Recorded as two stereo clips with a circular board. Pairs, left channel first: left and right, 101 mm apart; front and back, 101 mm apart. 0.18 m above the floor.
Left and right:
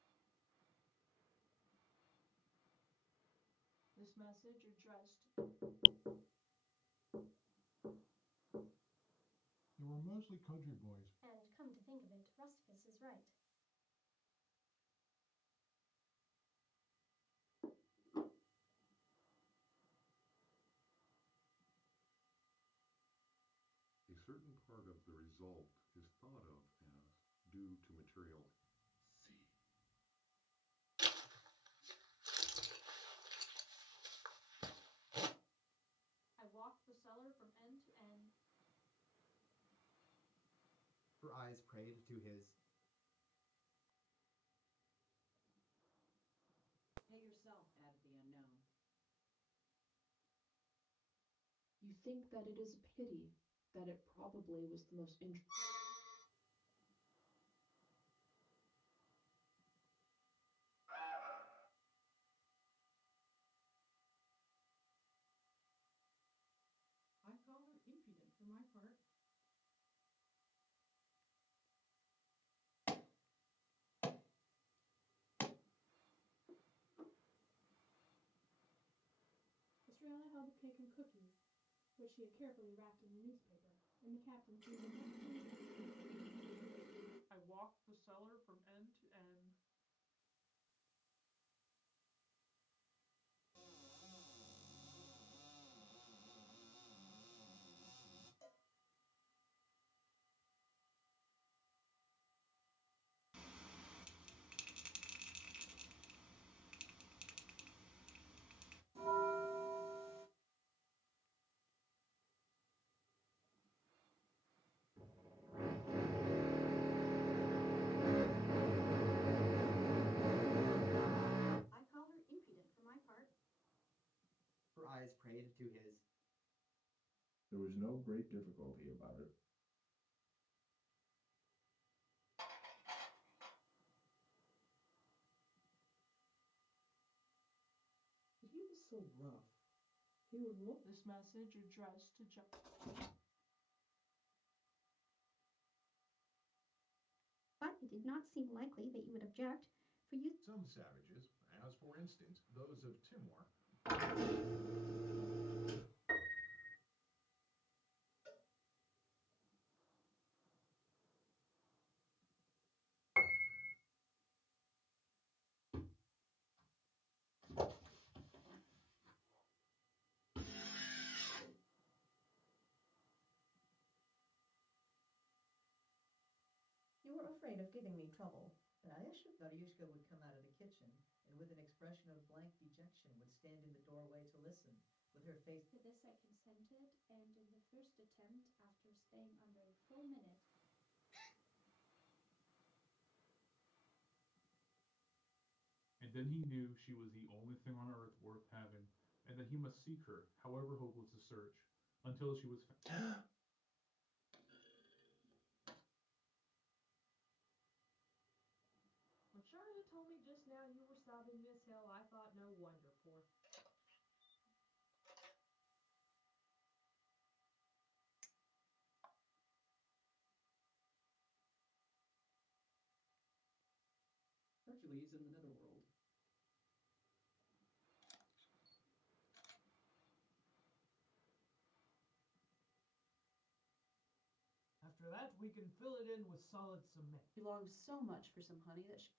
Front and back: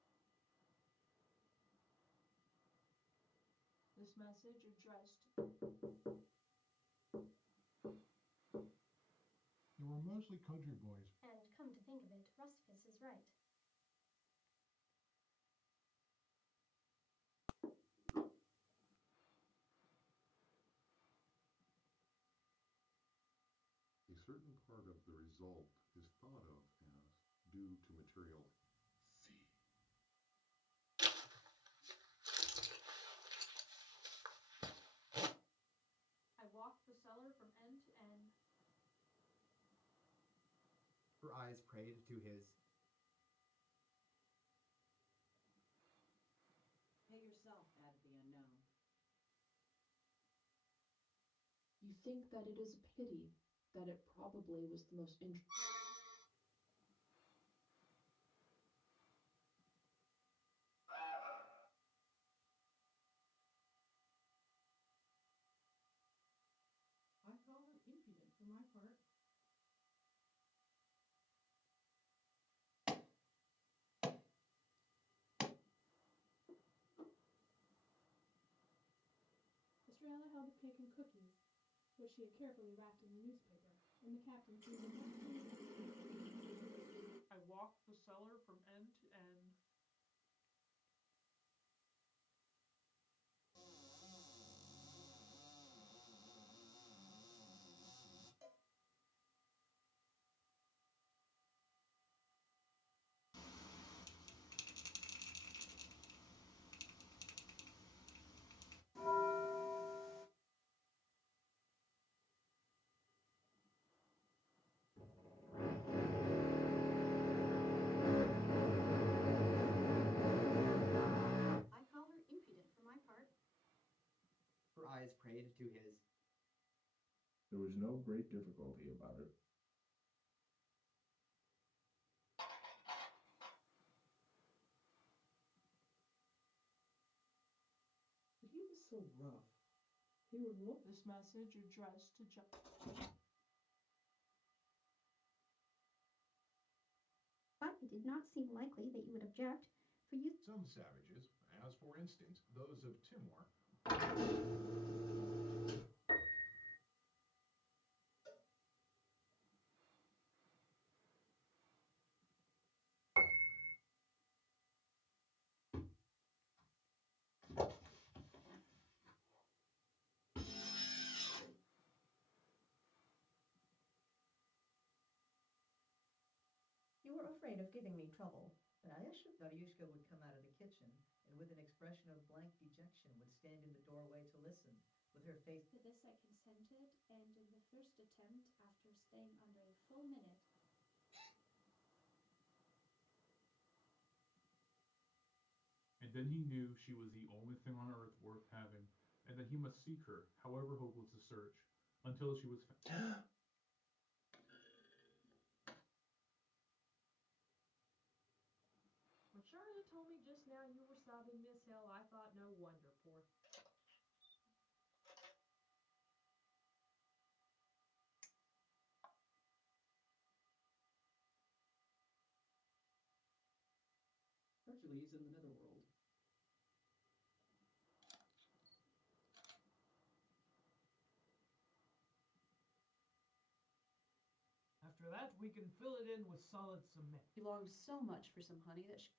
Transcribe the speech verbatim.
This message addressed. They were mostly country boys. And come to think of it, Rusticus is right. A certain part of the result is thought of as due to material C. I walked the cellar from end to end. Her eyes prayed to his. Pay yourself, added the unknown. You think that it is a pity that it probably was the most interesting. I call it impudent for my part. Estrella held a cake and cookies, which she had carefully wrapped in a newspaper, in the captain's hands. I walked the cellar from end to end. Her eyes prayed to his. There was no great difficulty about it. But he was so rough. He would look. This message addressed to John. But it did not seem likely that you would object, for you. Some savages, as for instance those of Timor. You were afraid of giving me trouble. And I should. Mariushka would come out of the kitchen, and with an expression of blank dejection would stand in the doorway to listen, with her face. To this I consented, and in the first attempt, after staying under a full minute, and then he knew she was the only thing on earth worth having, and that he must seek her, however hopeless the search, until she was found. When Charlotte told me just now you were sobbing, Miss Hill, I thought no wonder, poor. Actually, he's in the netherworld. After that, we can fill it in with solid cement. He longed so much for some honey that she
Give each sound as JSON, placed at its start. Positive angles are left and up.
{"t": 4.0, "sound": "a woman speaking", "azimuth_deg": -50, "distance_m": 2.0}
{"t": 5.4, "sound": "knocking", "azimuth_deg": -50, "distance_m": 2.5}
{"t": 9.8, "sound": "a man speaking", "azimuth_deg": 110, "distance_m": 1.5}
{"t": 11.2, "sound": "a woman speaking", "azimuth_deg": -70, "distance_m": 1.5}
{"t": 17.6, "sound": "dishes clattering", "azimuth_deg": 50, "distance_m": 1.1}
{"t": 24.1, "sound": "a man speaking", "azimuth_deg": 20, "distance_m": 1.9}
{"t": 28.6, "sound": "whispering", "azimuth_deg": 110, "distance_m": 1.0}
{"t": 31.0, "sound": "a zipper", "azimuth_deg": -135, "distance_m": 0.5}
{"t": 36.4, "sound": "a woman speaking", "azimuth_deg": 50, "distance_m": 1.3}
{"t": 41.2, "sound": "a man speaking", "azimuth_deg": 130, "distance_m": 1.1}
{"t": 47.1, "sound": "a woman speaking", "azimuth_deg": -45, "distance_m": 2.5}
{"t": 51.8, "sound": "a woman speaking", "azimuth_deg": -35, "distance_m": 3.0}
{"t": 55.5, "sound": "a squeak", "azimuth_deg": 135, "distance_m": 0.6}
{"t": 60.9, "sound": "an alarm", "azimuth_deg": -15, "distance_m": 1.6}
{"t": 67.2, "sound": "a woman speaking", "azimuth_deg": -10, "distance_m": 3.0}
{"t": 72.9, "sound": "an alarm", "azimuth_deg": 115, "distance_m": 0.9}
{"t": 76.5, "sound": "dishes clattering", "azimuth_deg": -5, "distance_m": 1.5}
{"t": 79.9, "sound": "a woman speaking", "azimuth_deg": -30, "distance_m": 3.0}
{"t": 84.6, "sound": "a running tap", "azimuth_deg": -170, "distance_m": 0.8}
{"t": 87.3, "sound": "a woman speaking", "azimuth_deg": -60, "distance_m": 1.0}
{"t": 93.5, "sound": "a cupboard door", "azimuth_deg": 25, "distance_m": 1.2}
{"t": 98.4, "sound": "a cowbell", "azimuth_deg": 135, "distance_m": 0.9}
{"t": 103.3, "sound": "a bell", "azimuth_deg": -10, "distance_m": 0.7}
{"t": 109.0, "sound": "a bell", "azimuth_deg": -90, "distance_m": 1.4}
{"t": 115.0, "sound": "a drill", "azimuth_deg": -45, "distance_m": 2.0}
{"t": 121.7, "sound": "a woman speaking", "azimuth_deg": 80, "distance_m": 1.2}
{"t": 124.8, "sound": "a man speaking", "azimuth_deg": -115, "distance_m": 1.1}
{"t": 127.5, "sound": "a man speaking", "azimuth_deg": -130, "distance_m": 1.8}
{"t": 132.4, "sound": "dishes clattering", "azimuth_deg": -30, "distance_m": 2.5}
{"t": 138.4, "sound": "a woman speaking", "azimuth_deg": -60, "distance_m": 2.5}
{"t": 140.8, "sound": "a woman speaking", "azimuth_deg": -35, "distance_m": 1.2}
{"t": 142.5, "sound": "writing", "azimuth_deg": -5, "distance_m": 3.0}
{"t": 147.6, "sound": "a woman speaking", "azimuth_deg": 0, "distance_m": 1.0}
{"t": 150.4, "sound": "a man speaking", "azimuth_deg": -110, "distance_m": 1.4}
{"t": 153.8, "sound": "a drill", "azimuth_deg": -35, "distance_m": 2.5}
{"t": 156.1, "sound": "a piano", "azimuth_deg": 5, "distance_m": 1.1}
{"t": 158.2, "sound": "a cowbell", "azimuth_deg": -25, "distance_m": 2.0}
{"t": 163.2, "sound": "a piano", "azimuth_deg": -160, "distance_m": 0.6}
{"t": 165.7, "sound": "a thud", "azimuth_deg": -65, "distance_m": 2.0}
{"t": 170.4, "sound": "a zipper", "azimuth_deg": 15, "distance_m": 1.0}
{"t": 177.0, "sound": "a woman speaking", "azimuth_deg": -70, "distance_m": 1.9}
{"t": 179.4, "sound": "a man speaking", "azimuth_deg": -70, "distance_m": 1.9}
{"t": 185.7, "sound": "a woman speaking", "azimuth_deg": -35, "distance_m": 3.5}
{"t": 191.1, "sound": "a gasp", "azimuth_deg": 175, "distance_m": 0.5}
{"t": 196.0, "sound": "a man speaking", "azimuth_deg": 45, "distance_m": 1.1}
{"t": 202.8, "sound": "a gasp", "azimuth_deg": -5, "distance_m": 2.0}
{"t": 204.3, "sound": "a clunk", "azimuth_deg": -70, "distance_m": 0.6}
{"t": 209.3, "sound": "a woman speaking", "azimuth_deg": 120, "distance_m": 1.6}
{"t": 213.4, "sound": "a camera shutter", "azimuth_deg": -45, "distance_m": 3.0}
{"t": 218.2, "sound": "a clink", "azimuth_deg": -30, "distance_m": 0.7}
{"t": 224.7, "sound": "a man speaking", "azimuth_deg": -40, "distance_m": 3.0}
{"t": 228.0, "sound": "a camera shutter", "azimuth_deg": 140, "distance_m": 0.6}
{"t": 234.8, "sound": "a man speaking", "azimuth_deg": 100, "distance_m": 1.3}
{"t": 237.4, "sound": "a woman speaking", "azimuth_deg": -85, "distance_m": 1.0}